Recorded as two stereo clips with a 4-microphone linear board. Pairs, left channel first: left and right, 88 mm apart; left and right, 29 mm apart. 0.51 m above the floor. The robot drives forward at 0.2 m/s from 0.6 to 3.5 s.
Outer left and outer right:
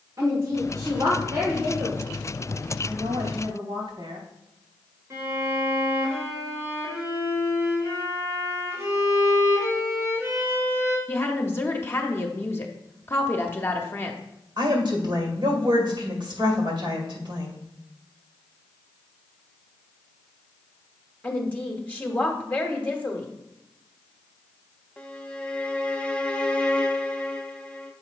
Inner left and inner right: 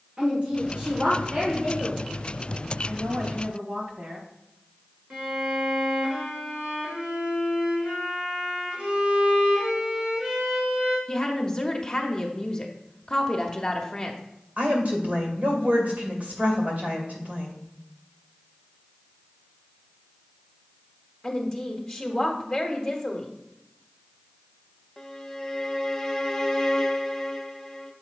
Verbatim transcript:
And indeed, she walked very gingerly. I know I can never walk there. He had an absurd academy of music, copied after that of France. I am to blame. No words can express how much I am to blame. And indeed, she walked very dizzily.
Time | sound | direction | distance
0.2 | a woman speaking | 40° right (ahead or behind) | 1.8 m
2.9 | a woman speaking | 65° right (ahead or behind) | 2.5 m
5.1 | a violin | 30° right (ahead or behind) | 2 m
11.1 | a woman speaking | 25° left (ahead or behind) | 0.9 m
14.6 | a woman speaking | 55° right (ahead or behind) | 2.0 m
21.2 | a woman speaking | 15° left (ahead or behind) | 1.4 m
25.0 | a violin | 10° left (ahead or behind) | 0.6 m